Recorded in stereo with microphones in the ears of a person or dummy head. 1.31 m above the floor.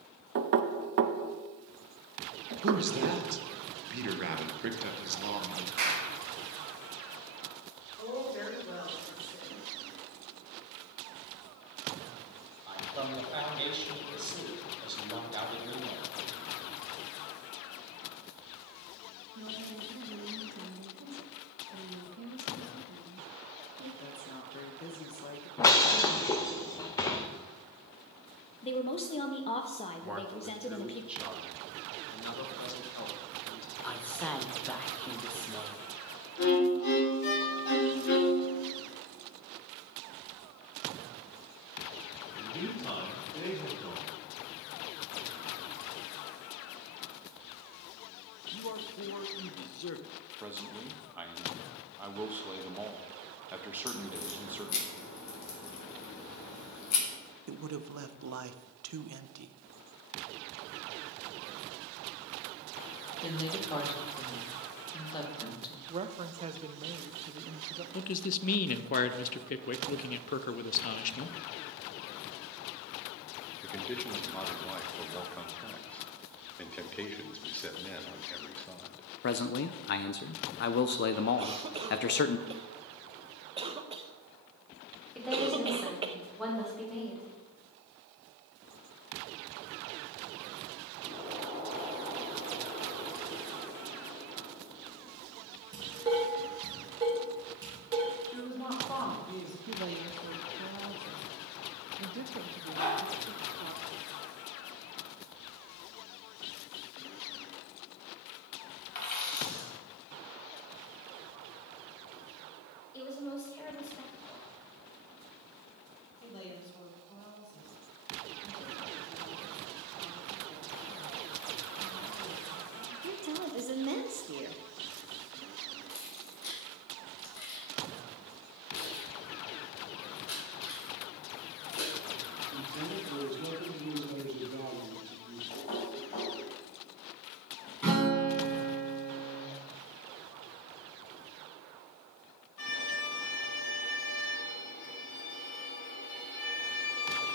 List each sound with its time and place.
0.3 s knocking: 60° right (ahead or behind), 0.7 m
2.6 s a man speaking: 60° right (ahead or behind), 1.2 m
5.8 s a clap: 40° right (ahead or behind), 2.5 m
8.0 s a woman speaking: 65° left (ahead or behind), 4.5 m
12.7 s a man speaking: 25° right (ahead or behind), 1.9 m
19.4 s a woman speaking: 60° right (ahead or behind), 1.3 m
24.0 s a woman speaking: 45° left (ahead or behind), 0.8 m
25.6 s breaking glass: 20° left (ahead or behind), 0.5 m
28.6 s a woman speaking: 35° left (ahead or behind), 1.0 m
30.0 s a man speaking: 10° right (ahead or behind), 0.9 m
32.1 s a man speaking: 60° left (ahead or behind), 1.4 m
33.8 s a man speaking: 15° left (ahead or behind), 0.9 m
36.4 s a violin: 60° left (ahead or behind), 1.5 m
42.3 s a man speaking: 25° left (ahead or behind), 3.5 m
48.5 s a man speaking: 65° left (ahead or behind), 0.7 m
50.4 s a man speaking: 15° right (ahead or behind), 0.9 m
53.9 s a crack: 80° left, 2.5 m
57.5 s a man speaking: 80° right, 0.7 m
63.2 s a woman speaking: 20° left (ahead or behind), 1.7 m
65.9 s a woman speaking: 25° right (ahead or behind), 0.6 m
67.9 s a man speaking: 35° left (ahead or behind), 0.6 m
73.6 s a man speaking: 5° left (ahead or behind), 0.9 m
79.2 s a man speaking: 55° left (ahead or behind), 0.5 m
81.4 s a cough: 20° right (ahead or behind), 0.8 m
85.2 s a woman speaking: 5° left (ahead or behind), 3 m
91.0 s an explosion: 35° left (ahead or behind), 4 m
95.7 s dishes clattering: 15° right (ahead or behind), 3.5 m
98.3 s a woman speaking: 10° left (ahead or behind), 2 m
99.7 s a woman speaking: 60° right (ahead or behind), 0.7 m
102.8 s a dog barking: 50° left (ahead or behind), 4.5 m
109.0 s a dropped coin: 40° left (ahead or behind), 3 m
112.9 s a woman speaking: 10° left (ahead or behind), 2.5 m
116.2 s a woman speaking: 30° left (ahead or behind), 3.5 m
123.0 s a woman speaking: 45° right (ahead or behind), 0.6 m
125.9 s keys jangling: 85° left, 3 m
132.5 s a man speaking: 70° right (ahead or behind), 1.8 m
135.5 s knocking: 40° left (ahead or behind), 5 m
137.8 s a guitar: 15° left (ahead or behind), 5 m
142.6 s a violin: 70° left (ahead or behind), 5 m